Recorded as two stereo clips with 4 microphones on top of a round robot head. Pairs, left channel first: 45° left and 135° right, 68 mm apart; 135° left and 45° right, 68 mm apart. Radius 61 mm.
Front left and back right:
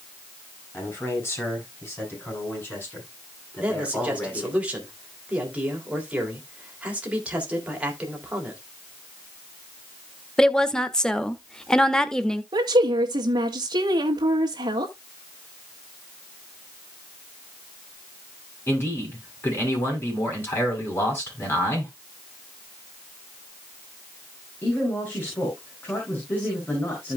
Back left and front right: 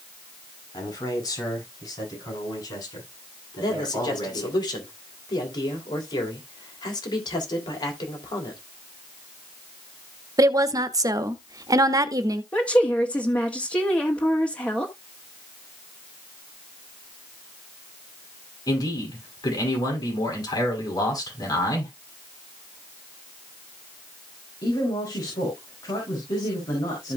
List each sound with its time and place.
0.7 s a man speaking: 100° left, 7 m; by 4.6 s 110° left, 9.5 m
3.6 s a man speaking: 150° left, 3.5 m
10.4 s a woman speaking: 35° right, 1.1 m
12.5 s a woman speaking: 155° right, 1.7 m
18.7 s a man speaking: 105° left, 7 m
24.6 s a woman speaking: 110° left, 6 m